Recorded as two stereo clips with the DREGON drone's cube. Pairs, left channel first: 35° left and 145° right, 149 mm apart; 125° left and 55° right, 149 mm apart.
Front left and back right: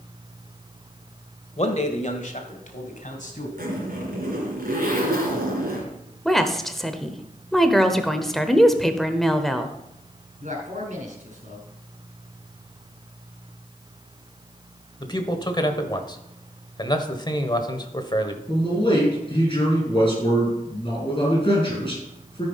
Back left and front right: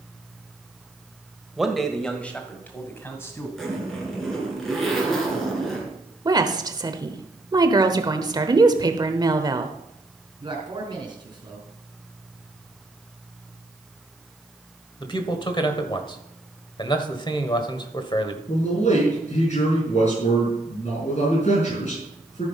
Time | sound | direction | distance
1.6 | a man speaking | 30° left | 1.3 m
3.6 | a zipper | 145° right | 3 m
6.2 | a woman speaking | 50° right | 0.9 m
10.4 | a man speaking | 115° right | 4 m
15.0 | a man speaking | 80° left | 1.2 m
18.5 | a man speaking | 90° left | 7 m